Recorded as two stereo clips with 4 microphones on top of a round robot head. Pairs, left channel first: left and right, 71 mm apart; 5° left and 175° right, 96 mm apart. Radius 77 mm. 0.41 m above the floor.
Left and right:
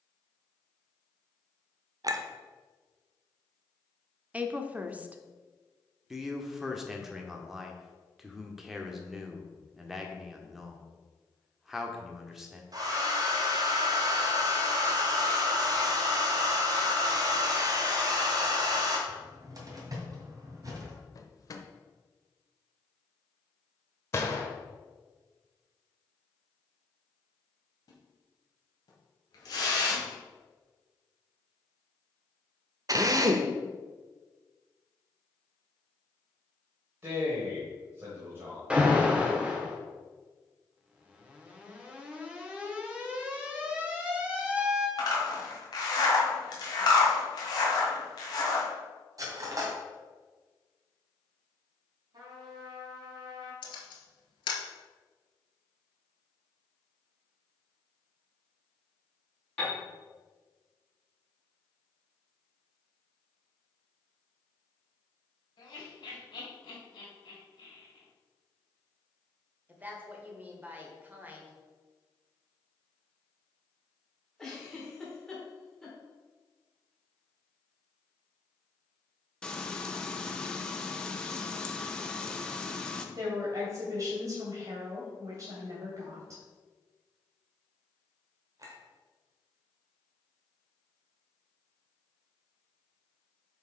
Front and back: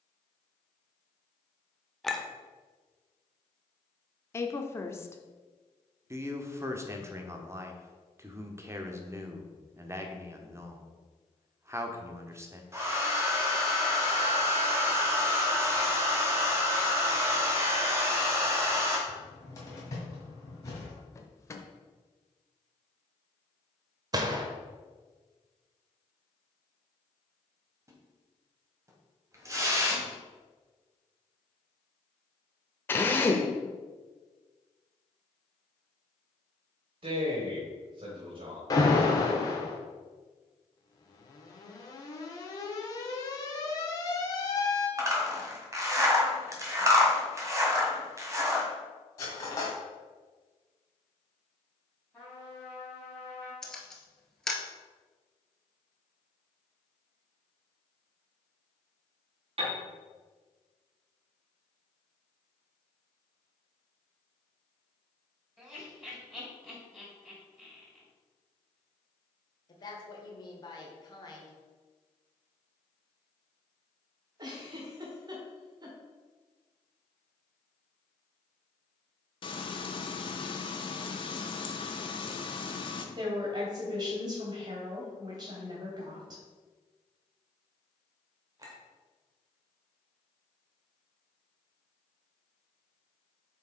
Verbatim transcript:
April first. To you first entering on life, to whom care is new and agony unknown, how can you understand? "Stay," said Little John. If that's what you mean by kind. There were exhibitions from Harrow, which I never got.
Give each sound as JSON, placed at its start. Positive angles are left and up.
{"t": 2.0, "sound": "a clink", "azimuth_deg": -85, "distance_m": 0.7}
{"t": 4.3, "sound": "a woman speaking", "azimuth_deg": -35, "distance_m": 0.9}
{"t": 6.1, "sound": "a man speaking", "azimuth_deg": -170, "distance_m": 0.9}
{"t": 12.7, "sound": "a hair dryer", "azimuth_deg": -115, "distance_m": 1.4}
{"t": 19.1, "sound": "a cupboard door", "azimuth_deg": -55, "distance_m": 1.9}
{"t": 21.1, "sound": "a drawer", "azimuth_deg": 60, "distance_m": 1.0}
{"t": 24.1, "sound": "a gunshot", "azimuth_deg": 140, "distance_m": 1.2}
{"t": 27.9, "sound": "a splash", "azimuth_deg": 125, "distance_m": 2.0}
{"t": 32.9, "sound": "a drill", "azimuth_deg": -65, "distance_m": 0.8}
{"t": 37.0, "sound": "a man speaking", "azimuth_deg": -150, "distance_m": 1.8}
{"t": 38.7, "sound": "an alarm", "azimuth_deg": -20, "distance_m": 1.6}
{"t": 45.0, "sound": "a zipper", "azimuth_deg": 125, "distance_m": 1.9}
{"t": 49.2, "sound": "cutlery clinking", "azimuth_deg": -55, "distance_m": 2.0}
{"t": 52.1, "sound": "a trumpet", "azimuth_deg": -75, "distance_m": 3.0}
{"t": 53.6, "sound": "a camera shutter", "azimuth_deg": 90, "distance_m": 1.4}
{"t": 59.6, "sound": "a piano", "azimuth_deg": 165, "distance_m": 3.0}
{"t": 65.6, "sound": "laughter", "azimuth_deg": 100, "distance_m": 3.5}
{"t": 69.7, "sound": "a woman speaking", "azimuth_deg": -30, "distance_m": 1.8}
{"t": 74.4, "sound": "a giggle", "azimuth_deg": 170, "distance_m": 1.8}
{"t": 79.4, "sound": "frying", "azimuth_deg": 15, "distance_m": 1.1}
{"t": 83.2, "sound": "a woman speaking", "azimuth_deg": -130, "distance_m": 2.5}
{"t": 88.6, "sound": "a clink", "azimuth_deg": -125, "distance_m": 1.5}